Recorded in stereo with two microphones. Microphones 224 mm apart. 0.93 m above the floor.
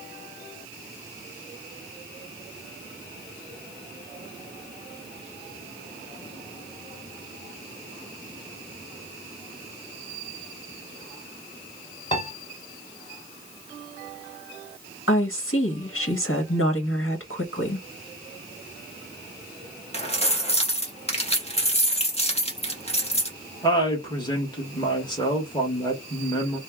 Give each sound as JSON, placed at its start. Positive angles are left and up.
{"t": 12.1, "sound": "a piano", "side_deg": 30, "distance_m": 1.1}
{"t": 15.1, "sound": "a woman speaking", "side_deg": 65, "distance_m": 1.1}
{"t": 19.9, "sound": "keys jangling", "side_deg": 30, "distance_m": 1.1}
{"t": 23.6, "sound": "a woman speaking", "side_deg": 20, "distance_m": 1.6}